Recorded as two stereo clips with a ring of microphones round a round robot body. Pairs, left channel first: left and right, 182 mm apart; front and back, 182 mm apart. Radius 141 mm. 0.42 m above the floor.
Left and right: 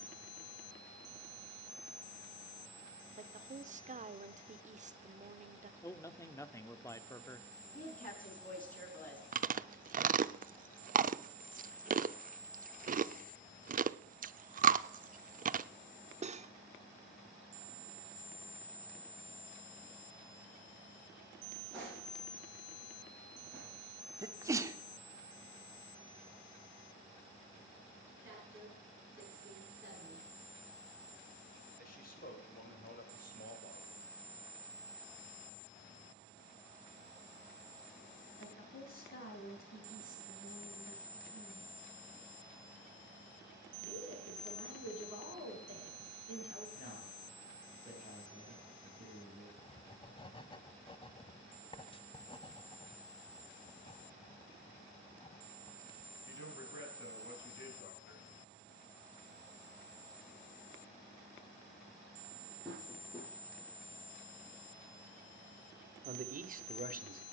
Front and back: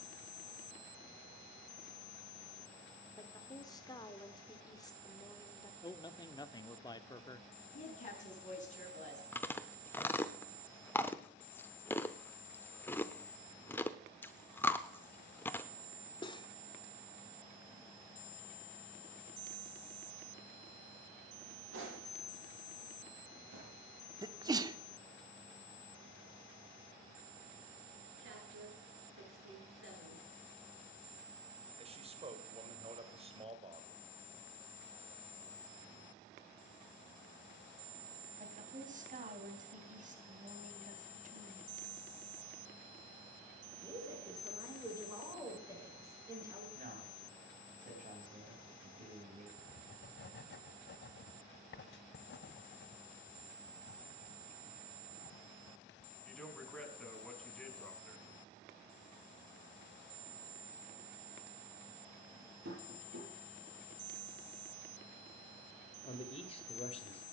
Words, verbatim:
Like the whole sky went to the east the morning that... Oh, nothing, nothing, replied Furfur. He had kept his voice cheerful as... Chapter sixty-seven. As she spoke, the woman held up a small bottle. Like the whole sky went to the east the morning doth return. Music is the language of all things. Intelligent. Now, said Chancellor, considering the music. You don't regret, though, what you did, Doctor. On the east, the Russians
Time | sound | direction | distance
3.2 | a woman speaking | 60° right | 1.0 m
5.8 | a man speaking | 35° left | 0.9 m
7.7 | a woman speaking | 50° left | 6 m
9.3 | chewing | 75° right | 0.6 m
16.2 | cutlery clinking | 55° right | 0.7 m
21.7 | cutlery clinking | 175° left | 8.5 m
24.2 | a sneeze | 140° right | 0.8 m
28.2 | a woman speaking | 170° right | 8 m
31.8 | a man speaking | 125° left | 2.5 m
38.4 | a woman speaking | 135° left | 3.5 m
43.8 | a woman speaking | 110° left | 8 m
46.8 | a man speaking | 140° left | 4 m
49.6 | writing | 25° left | 0.7 m
56.2 | a man speaking | 85° left | 5 m
62.6 | tapping | straight behind | 8 m
66.0 | a man speaking | 55° right | 1.5 m